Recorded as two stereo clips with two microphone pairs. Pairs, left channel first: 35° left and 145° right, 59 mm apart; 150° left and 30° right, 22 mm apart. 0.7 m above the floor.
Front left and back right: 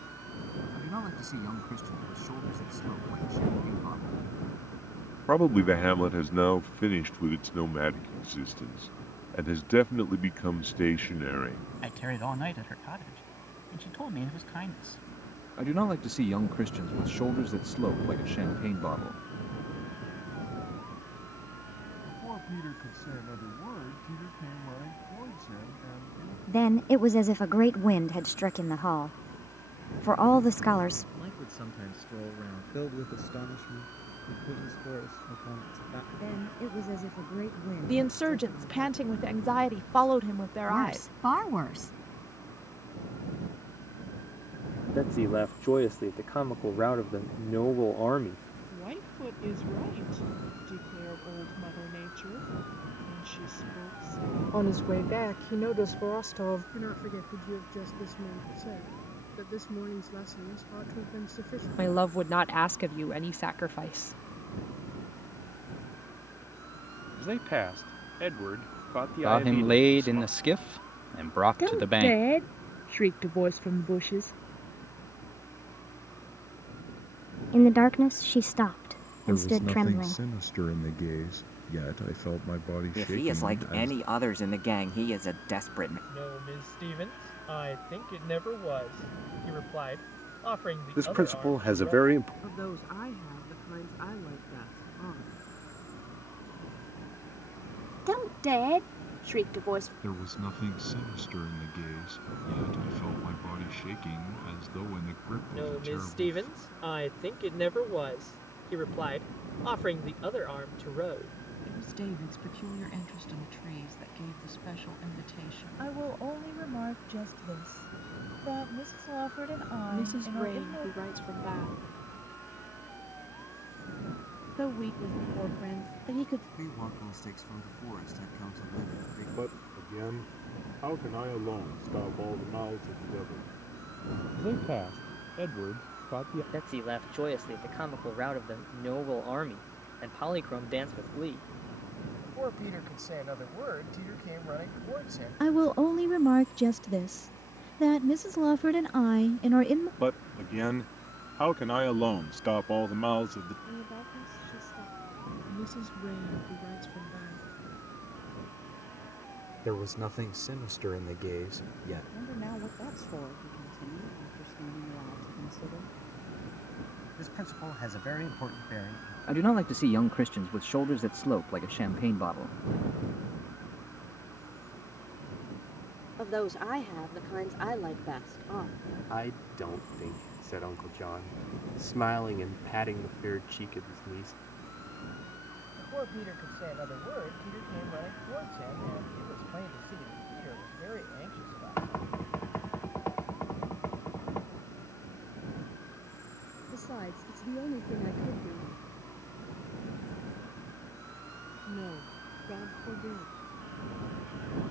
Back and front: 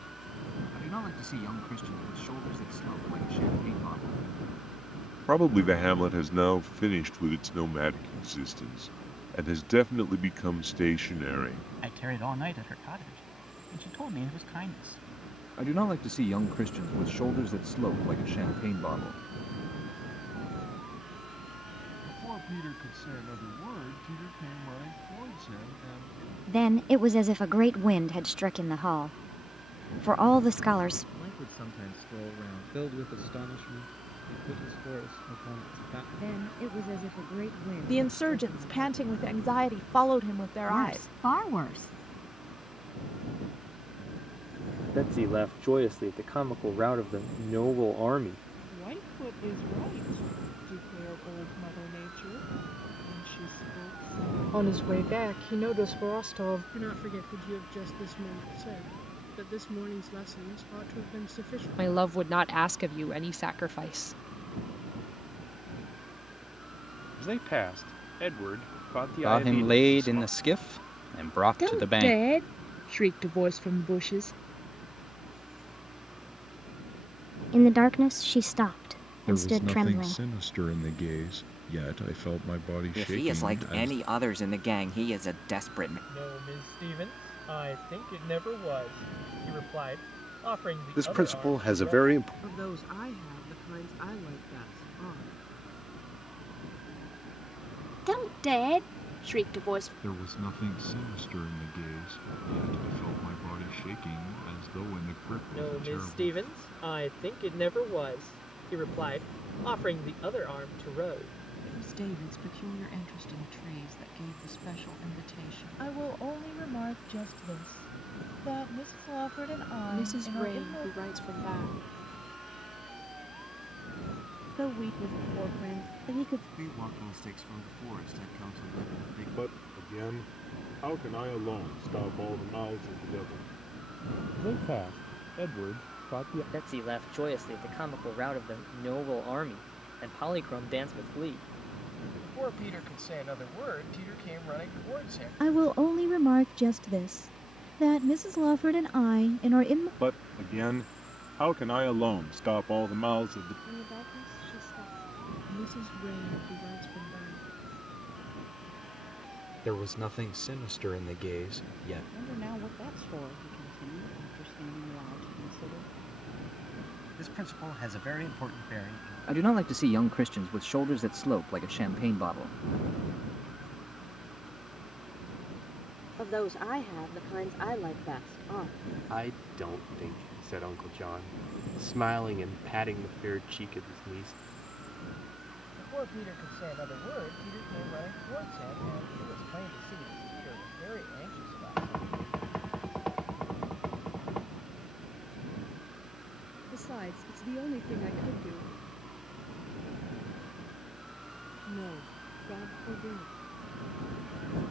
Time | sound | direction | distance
0.7 | a man speaking | 160° right | ?
5.3 | a man speaking | 40° left | ?
11.8 | a man speaking | 35° right | ?
15.6 | a man speaking | 135° left | ?
22.1 | a man speaking | 70° left | ?
26.5 | a woman speaking | 25° left | ?
31.1 | a man speaking | 140° left | ?
32.7 | a man speaking | straight ahead | ?
36.1 | a woman speaking | straight ahead | ?
37.9 | a woman speaking | 155° left | ?
40.7 | a woman speaking | 130° left | ?
45.0 | a man speaking | straight ahead | ?
48.7 | a woman speaking | 135° left | ?
54.5 | a woman speaking | 5° left | ?
56.7 | a woman speaking | 60° left | ?
61.8 | a woman speaking | 60° left | ?
67.2 | a man speaking | 165° left | ?
69.2 | a man speaking | 175° left | ?
71.6 | a woman speaking | 90° left | ?
77.5 | a woman speaking | 55° left | ?
79.3 | a man speaking | 60° left | ?
83.0 | a man speaking | 60° left | ?
86.1 | a woman speaking | 35° right | ?
91.0 | a man speaking | 110° right | ?
92.4 | a woman speaking | 90° left | ?
98.1 | a woman speaking | 115° right | ?
100.0 | a man speaking | 115° left | ?
105.5 | a woman speaking | 120° left | ?
111.7 | a woman speaking | 105° left | ?
115.8 | a woman speaking | 165° left | ?
119.9 | a woman speaking | 90° right | ?
124.6 | a woman speaking | 40° right | ?
126.6 | a man speaking | 10° left | ?
129.4 | a man speaking | 140° right | ?
134.3 | a man speaking | 135° left | ?
136.5 | a man speaking | 110° right | ?
142.2 | a man speaking | 165° right | ?
145.4 | a woman speaking | 60° right | ?
150.0 | a man speaking | 60° right | ?
153.7 | a woman speaking | 30° left | ?
155.5 | a woman speaking | 115° left | ?
159.7 | a man speaking | 160° right | ?
162.1 | a woman speaking | 5° left | ?
167.2 | a man speaking | 65° left | ?
169.3 | a man speaking | 40° left | ?
176.2 | a woman speaking | 120° left | ?
179.1 | a man speaking | 5° left | ?
185.8 | a man speaking | 155° left | ?
191.8 | knocking | 75° left | ?
196.7 | a woman speaking | 50° left | ?
201.7 | a woman speaking | 120° left | ?